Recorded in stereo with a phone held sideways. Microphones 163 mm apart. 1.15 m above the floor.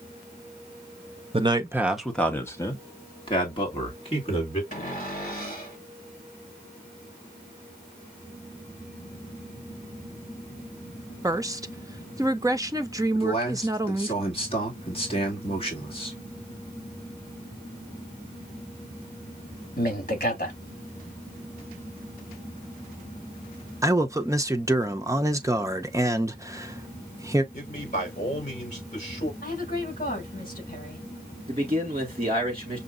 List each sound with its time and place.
1.3 s a man speaking: 35° right (ahead or behind), 0.8 m; by 4.6 s 40° left (ahead or behind), 3 m
4.7 s a cupboard door: 55° left (ahead or behind), 4.5 m
11.2 s a woman speaking: 20° right (ahead or behind), 0.6 m
13.1 s a man speaking: 35° left (ahead or behind), 2 m
19.8 s a man speaking: 60° left (ahead or behind), 2.5 m
23.8 s a man speaking: 20° right (ahead or behind), 0.6 m
27.5 s a man speaking: 50° left (ahead or behind), 4 m
29.4 s a woman speaking: 55° left (ahead or behind), 4.5 m
31.5 s a man speaking: 35° right (ahead or behind), 1.6 m